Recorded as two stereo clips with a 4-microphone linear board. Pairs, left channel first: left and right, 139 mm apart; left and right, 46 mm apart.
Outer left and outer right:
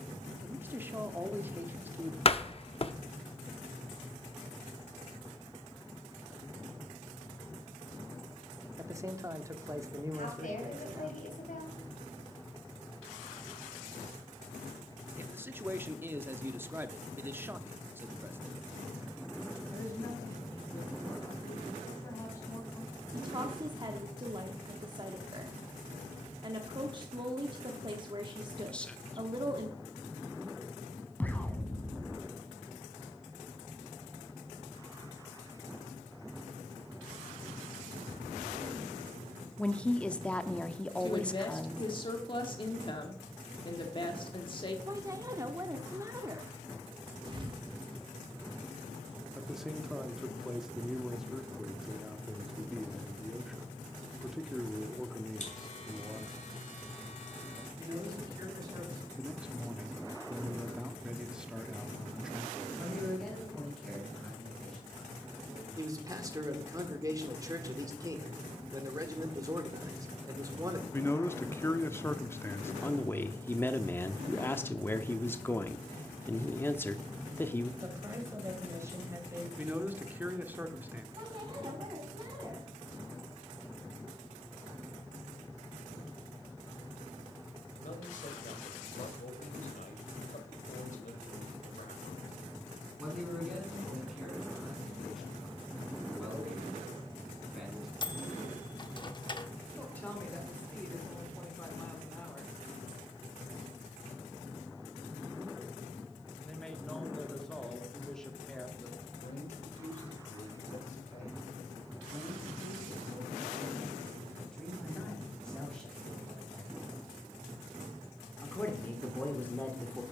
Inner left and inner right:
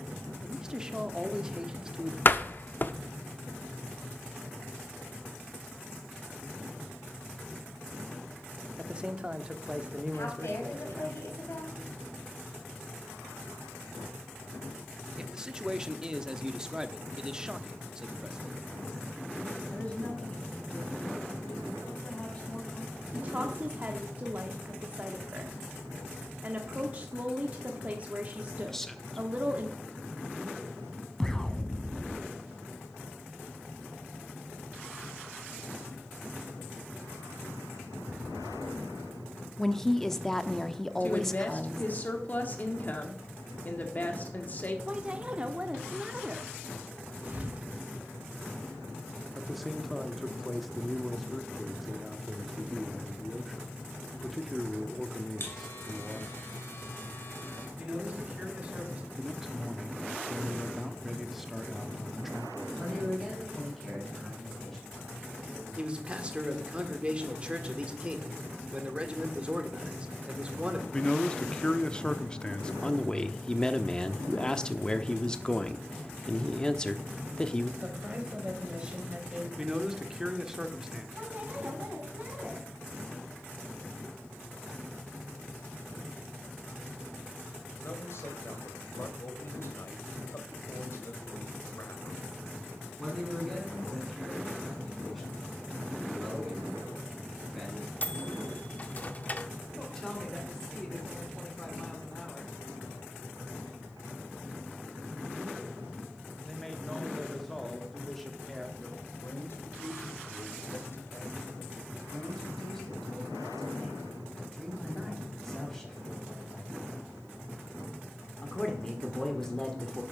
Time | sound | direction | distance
0.4 | a man speaking | 15° right (ahead or behind) | 1.0 m
2.2 | a door slam | 45° left (ahead or behind) | 0.6 m
8.8 | a man speaking | 20° right (ahead or behind) | 0.9 m
10.1 | a woman speaking | 75° left (ahead or behind) | 3 m
15.2 | a man speaking | 15° right (ahead or behind) | 0.7 m
19.7 | a woman speaking | 25° left (ahead or behind) | 3.5 m
23.1 | a woman speaking | 35° right (ahead or behind) | 1.0 m
28.7 | a man speaking | 10° left (ahead or behind) | 1.0 m
31.2 | an explosion | 10° left (ahead or behind) | 1.2 m
38.1 | an explosion | 35° right (ahead or behind) | 1.6 m
39.6 | a woman speaking | 10° left (ahead or behind) | 0.7 m
41.0 | a woman speaking | 35° left (ahead or behind) | 1.2 m
44.9 | a woman speaking | 25° right (ahead or behind) | 0.9 m
47.2 | a thud | 35° right (ahead or behind) | 1.2 m
49.4 | a man speaking | 5° right (ahead or behind) | 0.8 m
55.4 | a buzzer | 60° left (ahead or behind) | 2 m
57.8 | a man speaking | 30° right (ahead or behind) | 4.5 m
59.2 | a man speaking | 5° right (ahead or behind) | 1.0 m
62.8 | a man speaking | 5° left (ahead or behind) | 4.5 m
65.8 | a man speaking | 25° right (ahead or behind) | 1.5 m
70.9 | a man speaking | 20° left (ahead or behind) | 0.6 m
72.8 | a man speaking | 15° left (ahead or behind) | 0.8 m
77.8 | a woman speaking | 20° right (ahead or behind) | 2.5 m
79.6 | a man speaking | 15° right (ahead or behind) | 1.0 m
81.2 | a woman speaking | 35° right (ahead or behind) | 4.5 m
87.8 | a man speaking | 70° left (ahead or behind) | 2 m
93.0 | a man speaking | centre (ahead or behind) | 5.5 m
98.0 | a microwave | 35° left (ahead or behind) | 0.7 m
99.7 | a woman speaking | 10° left (ahead or behind) | 1.9 m
106.4 | a man speaking | 5° left (ahead or behind) | 1.3 m
109.0 | a man speaking | 60° left (ahead or behind) | 2.5 m
111.9 | a man speaking | 5° left (ahead or behind) | 4.5 m
118.4 | a man speaking | 15° left (ahead or behind) | 1.1 m